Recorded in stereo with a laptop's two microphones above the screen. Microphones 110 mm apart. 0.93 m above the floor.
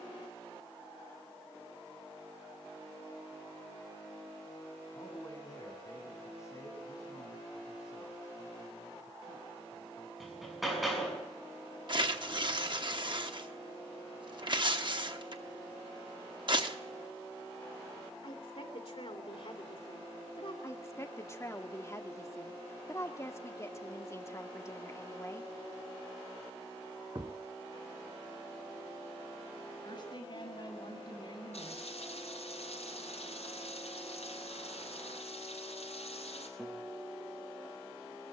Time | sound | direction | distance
4.9 | a man speaking | 25° left (ahead or behind) | 6.5 m
10.2 | hammering | centre (ahead or behind) | 7 m
11.9 | tearing paper | 45° right (ahead or behind) | 1.0 m
18.2 | a woman speaking | 65° left (ahead or behind) | 2.5 m
20.6 | a woman speaking | 25° left (ahead or behind) | 1.7 m
27.1 | a thud | 40° right (ahead or behind) | 1.0 m
29.8 | a woman speaking | 45° left (ahead or behind) | 7.5 m
31.5 | frying | 75° left (ahead or behind) | 6 m
36.6 | a guitar | 5° right (ahead or behind) | 5 m